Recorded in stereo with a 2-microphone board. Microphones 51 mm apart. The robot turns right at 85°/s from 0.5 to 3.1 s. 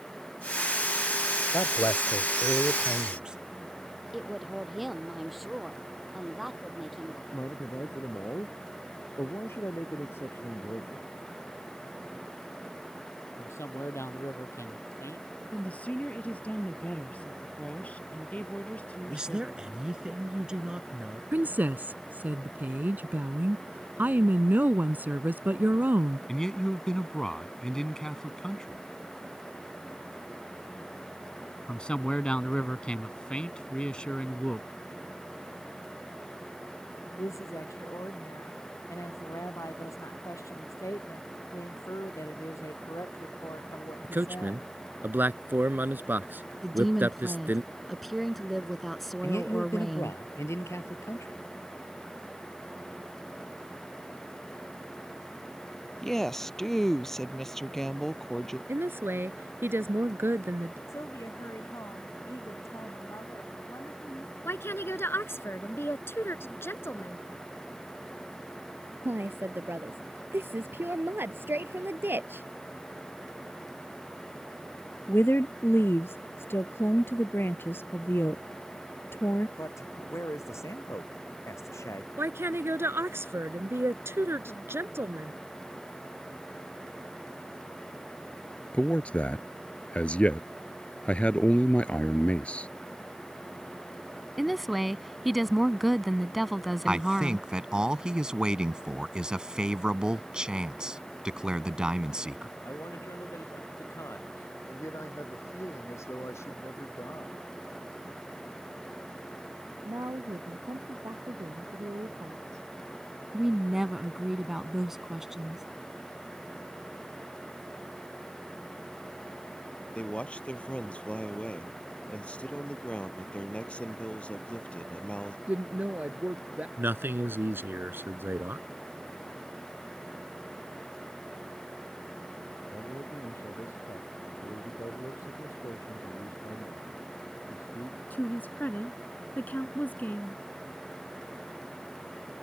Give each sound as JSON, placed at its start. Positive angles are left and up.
{"t": 1.5, "sound": "a man speaking", "azimuth_deg": 65}
{"t": 4.1, "sound": "a woman speaking", "side_deg": 0}
{"t": 7.3, "sound": "a man speaking", "side_deg": 55}
{"t": 13.4, "sound": "a man speaking", "side_deg": 65}
{"t": 15.5, "sound": "a woman speaking", "side_deg": 30}
{"t": 19.1, "sound": "a man speaking", "side_deg": -15}
{"t": 21.3, "sound": "a woman speaking", "side_deg": -40}
{"t": 26.3, "sound": "a man speaking", "side_deg": 10}
{"t": 31.7, "sound": "a man speaking", "side_deg": 20}
{"t": 37.2, "sound": "a woman speaking", "side_deg": 85}
{"t": 44.0, "sound": "a man speaking", "side_deg": -40}
{"t": 46.6, "sound": "a woman speaking", "side_deg": 5}
{"t": 49.2, "sound": "a man speaking", "side_deg": 65}
{"t": 56.0, "sound": "a woman speaking", "side_deg": 10}
{"t": 58.7, "sound": "a woman speaking", "side_deg": -50}
{"t": 60.9, "sound": "a woman speaking", "side_deg": 70}
{"t": 64.5, "sound": "a woman speaking", "side_deg": 50}
{"t": 69.0, "sound": "a woman speaking", "side_deg": -45}
{"t": 75.1, "sound": "a woman speaking", "side_deg": 50}
{"t": 79.6, "sound": "a man speaking", "side_deg": 70}
{"t": 82.2, "sound": "a woman speaking", "side_deg": -55}
{"t": 88.7, "sound": "a man speaking", "side_deg": 25}
{"t": 94.4, "sound": "a woman speaking", "side_deg": 0}
{"t": 96.9, "sound": "a man speaking", "side_deg": -15}
{"t": 102.6, "sound": "a man speaking", "side_deg": 65}
{"t": 104.7, "sound": "a man speaking", "side_deg": 65}
{"t": 109.8, "sound": "a woman speaking", "side_deg": -75}
{"t": 113.3, "sound": "a woman speaking", "side_deg": -10}
{"t": 120.0, "sound": "a man speaking", "side_deg": 25}
{"t": 125.5, "sound": "a woman speaking", "side_deg": -30}
{"t": 126.8, "sound": "a man speaking", "side_deg": -50}
{"t": 132.7, "sound": "a man speaking", "side_deg": 85}
{"t": 138.1, "sound": "a woman speaking", "side_deg": 35}